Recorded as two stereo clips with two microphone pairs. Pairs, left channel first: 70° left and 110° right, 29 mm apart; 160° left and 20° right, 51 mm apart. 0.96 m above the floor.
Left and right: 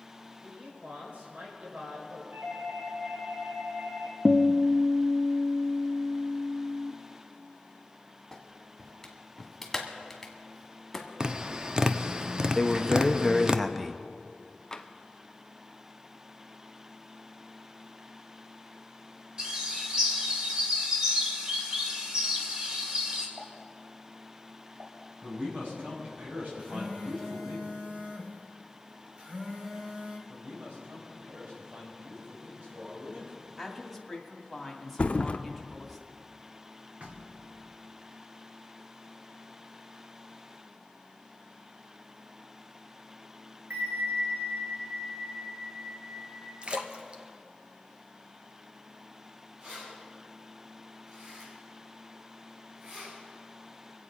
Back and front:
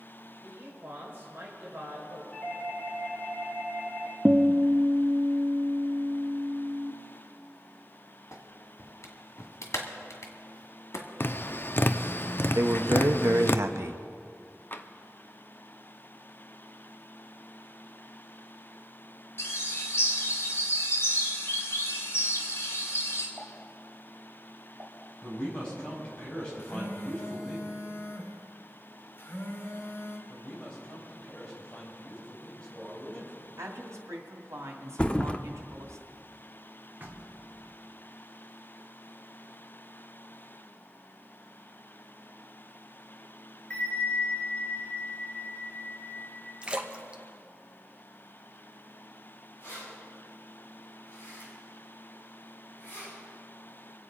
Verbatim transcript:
The equants might divide the They were very, very happy. But we must come to Paris to find beautiful people. But we must come to Paris to find beautiful things for our living. After this brief reply and some long intervals,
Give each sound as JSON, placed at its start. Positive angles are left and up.
{"t": 0.4, "sound": "a man speaking", "azimuth_deg": -75, "distance_m": 4.0}
{"t": 2.3, "sound": "a doorbell", "azimuth_deg": -130, "distance_m": 4.0}
{"t": 4.2, "sound": "a guitar", "azimuth_deg": 35, "distance_m": 0.6}
{"t": 8.3, "sound": "a clap", "azimuth_deg": 150, "distance_m": 2.0}
{"t": 11.2, "sound": "tapping", "azimuth_deg": -170, "distance_m": 0.6}
{"t": 12.6, "sound": "a man speaking", "azimuth_deg": -20, "distance_m": 0.9}
{"t": 14.7, "sound": "tapping", "azimuth_deg": 130, "distance_m": 0.7}
{"t": 19.4, "sound": "a bird", "azimuth_deg": -170, "distance_m": 2.5}
{"t": 23.4, "sound": "a pop", "azimuth_deg": -75, "distance_m": 3.0}
{"t": 25.2, "sound": "a man speaking", "azimuth_deg": -130, "distance_m": 5.0}
{"t": 26.6, "sound": "a phone buzzing", "azimuth_deg": -160, "distance_m": 2.0}
{"t": 30.3, "sound": "a man speaking", "azimuth_deg": -130, "distance_m": 5.0}
{"t": 33.6, "sound": "a woman speaking", "azimuth_deg": -20, "distance_m": 2.0}
{"t": 35.0, "sound": "a thud", "azimuth_deg": 100, "distance_m": 0.6}
{"t": 37.0, "sound": "knocking", "azimuth_deg": -75, "distance_m": 2.0}
{"t": 43.7, "sound": "a bell", "azimuth_deg": -135, "distance_m": 1.5}
{"t": 46.6, "sound": "a splash", "azimuth_deg": -80, "distance_m": 1.0}
{"t": 49.6, "sound": "keys jangling", "azimuth_deg": -155, "distance_m": 6.5}